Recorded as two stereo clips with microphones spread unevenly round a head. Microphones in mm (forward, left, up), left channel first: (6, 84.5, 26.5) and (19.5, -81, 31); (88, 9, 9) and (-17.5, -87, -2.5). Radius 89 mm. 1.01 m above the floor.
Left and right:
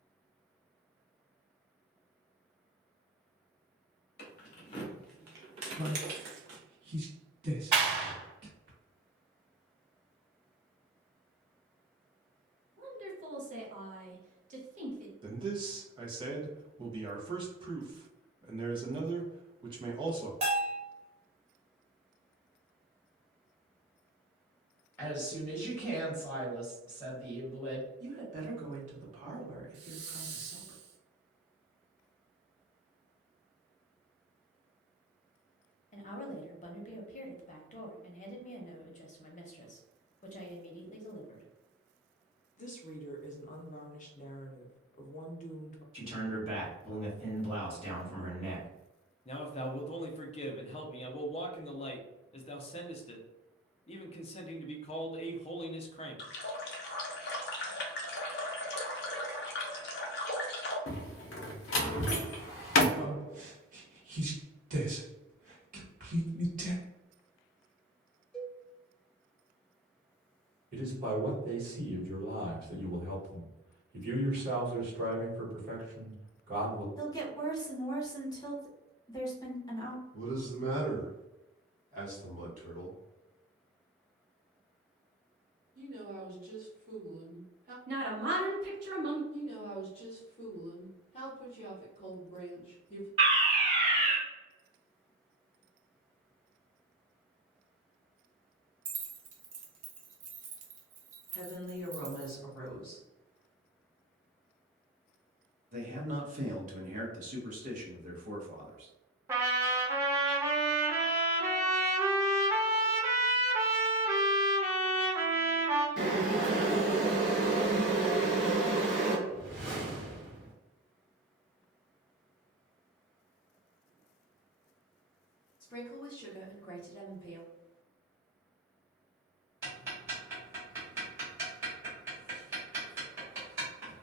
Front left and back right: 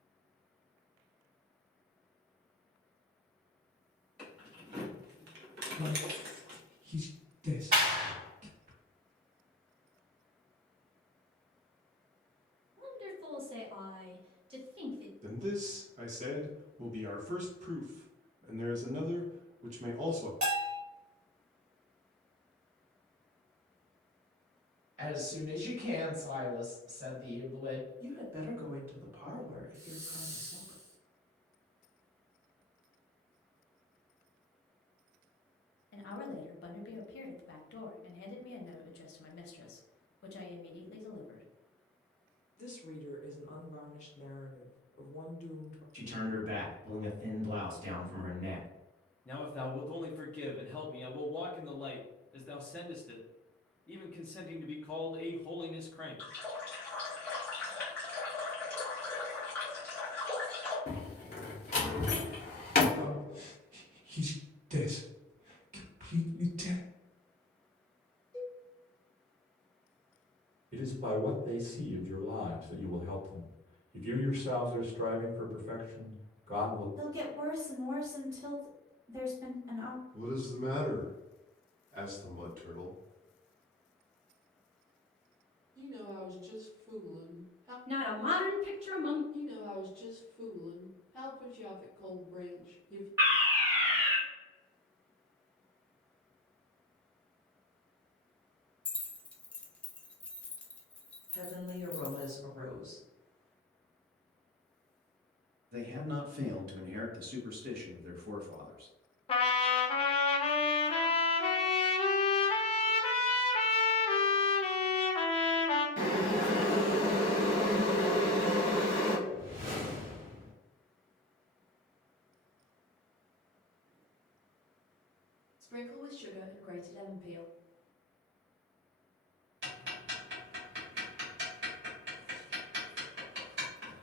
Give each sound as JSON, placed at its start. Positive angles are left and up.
{"t": 4.2, "sound": "keys jangling", "azimuth_deg": 130, "distance_m": 0.7}
{"t": 5.8, "sound": "a man speaking", "azimuth_deg": -115, "distance_m": 1.5}
{"t": 7.7, "sound": "a clap", "azimuth_deg": -120, "distance_m": 1.3}
{"t": 12.8, "sound": "a woman speaking", "azimuth_deg": -110, "distance_m": 0.8}
{"t": 15.2, "sound": "a man speaking", "azimuth_deg": -145, "distance_m": 0.7}
{"t": 20.4, "sound": "a bell", "azimuth_deg": -135, "distance_m": 0.8}
{"t": 25.0, "sound": "a woman speaking", "azimuth_deg": 175, "distance_m": 1.2}
{"t": 28.0, "sound": "a woman speaking", "azimuth_deg": -75, "distance_m": 1.0}
{"t": 29.7, "sound": "a hiss", "azimuth_deg": -70, "distance_m": 0.7}
{"t": 35.9, "sound": "a woman speaking", "azimuth_deg": 50, "distance_m": 0.7}
{"t": 42.6, "sound": "a woman speaking", "azimuth_deg": 75, "distance_m": 0.6}
{"t": 45.9, "sound": "a man speaking", "azimuth_deg": -135, "distance_m": 1.4}
{"t": 49.2, "sound": "a man speaking", "azimuth_deg": 130, "distance_m": 0.5}
{"t": 56.2, "sound": "a running tap", "azimuth_deg": 125, "distance_m": 0.5}
{"t": 60.9, "sound": "a door slam", "azimuth_deg": 100, "distance_m": 0.6}
{"t": 62.9, "sound": "a man speaking", "azimuth_deg": -120, "distance_m": 1.4}
{"t": 68.3, "sound": "a cowbell", "azimuth_deg": 180, "distance_m": 0.6}
{"t": 70.7, "sound": "a man speaking", "azimuth_deg": -115, "distance_m": 1.2}
{"t": 77.0, "sound": "a woman speaking", "azimuth_deg": 160, "distance_m": 0.8}
{"t": 80.1, "sound": "a man speaking", "azimuth_deg": -125, "distance_m": 1.4}
{"t": 85.8, "sound": "a woman speaking", "azimuth_deg": -85, "distance_m": 1.0}
{"t": 87.9, "sound": "a woman speaking", "azimuth_deg": -100, "distance_m": 1.1}
{"t": 89.3, "sound": "a woman speaking", "azimuth_deg": 135, "distance_m": 0.7}
{"t": 93.2, "sound": "a fire alarm", "azimuth_deg": -90, "distance_m": 1.2}
{"t": 98.8, "sound": "keys jangling", "azimuth_deg": -40, "distance_m": 0.5}
{"t": 101.3, "sound": "a woman speaking", "azimuth_deg": 180, "distance_m": 0.8}
{"t": 105.7, "sound": "a man speaking", "azimuth_deg": -130, "distance_m": 0.8}
{"t": 109.3, "sound": "a trumpet", "azimuth_deg": -10, "distance_m": 0.5}
{"t": 116.0, "sound": "boiling", "azimuth_deg": -110, "distance_m": 1.5}
{"t": 119.3, "sound": "a whoosh", "azimuth_deg": -120, "distance_m": 1.1}
{"t": 125.6, "sound": "a woman speaking", "azimuth_deg": 140, "distance_m": 0.7}
{"t": 129.6, "sound": "ticking", "azimuth_deg": -165, "distance_m": 1.1}